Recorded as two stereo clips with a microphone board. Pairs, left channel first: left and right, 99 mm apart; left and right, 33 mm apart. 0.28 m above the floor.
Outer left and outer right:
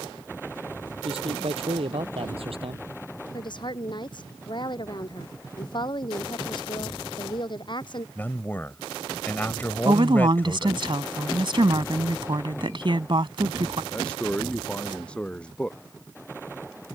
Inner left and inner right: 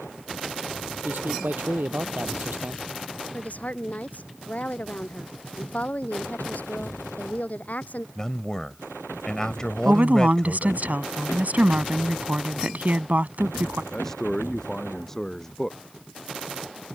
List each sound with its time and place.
1.0 s a man speaking: 80° right
3.3 s a woman speaking: 55° left (ahead or behind)
8.2 s a man speaking: 20° left (ahead or behind)
9.8 s a woman speaking: 60° right (ahead or behind)
13.9 s a man speaking: 10° left (ahead or behind)